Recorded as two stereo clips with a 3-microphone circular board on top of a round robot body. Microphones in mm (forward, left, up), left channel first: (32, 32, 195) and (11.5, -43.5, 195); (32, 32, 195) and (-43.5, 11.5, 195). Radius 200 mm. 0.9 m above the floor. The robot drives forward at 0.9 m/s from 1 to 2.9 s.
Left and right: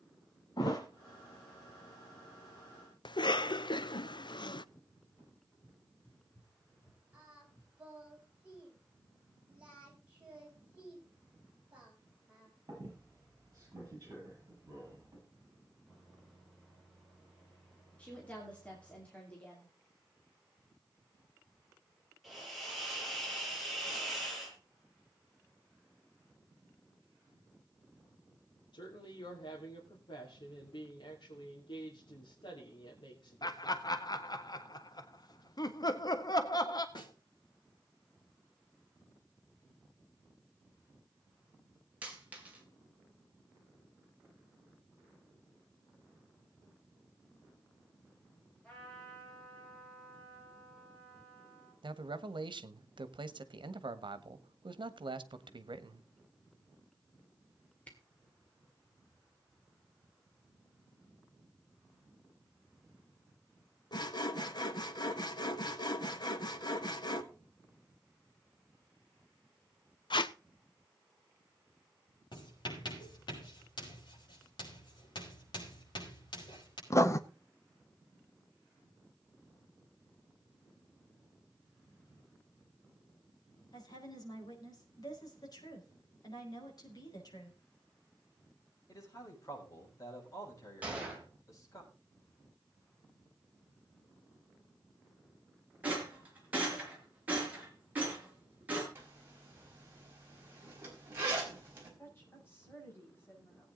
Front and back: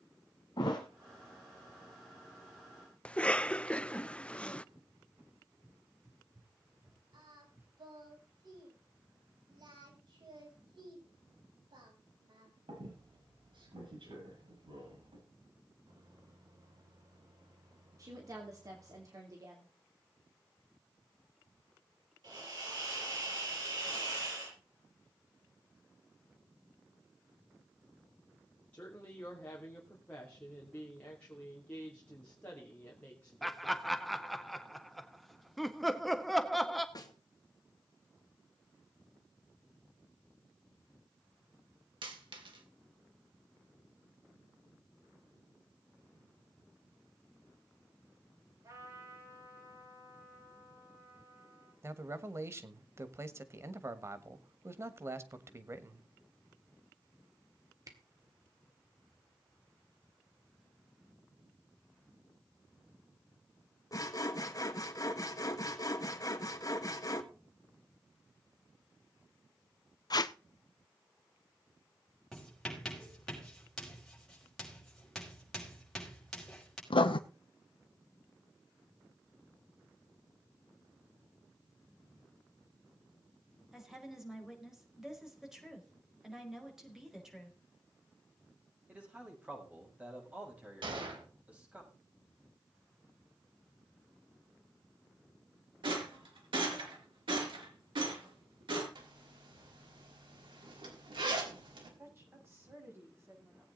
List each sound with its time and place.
0.6 s a thud: 45° left, 1.0 m
3.0 s a cough: 90° left, 0.7 m
4.8 s a cupboard door: 140° left, 5 m
7.1 s singing: 175° right, 7.5 m
12.7 s a squeak: 160° right, 8 m
15.9 s a microwave: 165° left, 4 m
18.0 s a woman speaking: 150° left, 3 m
22.2 s a hiss: 165° left, 6 m
28.7 s a woman speaking: 90° left, 3 m
33.4 s laughter: 105° left, 0.9 m
37.0 s a snare drum: 50° left, 2.5 m
42.0 s a dropped coin: 175° right, 2.5 m
48.6 s a trumpet: 150° left, 7 m
51.8 s a man speaking: 110° right, 1.3 m
57.9 s a camera shutter: 150° left, 2 m
63.9 s sawing: 55° left, 1.8 m
70.1 s tape being pulled: 55° left, 0.7 m
72.3 s writing: 100° left, 6 m
76.9 s writing: 20° left, 0.7 m
83.7 s a woman speaking: 110° left, 5 m
88.9 s a man speaking: 125° left, 7 m
90.8 s a gunshot: straight behind, 2.5 m
95.8 s a rattle: 175° right, 4 m
99.0 s a zipper: 165° right, 5 m
102.0 s a woman speaking: 135° left, 7.5 m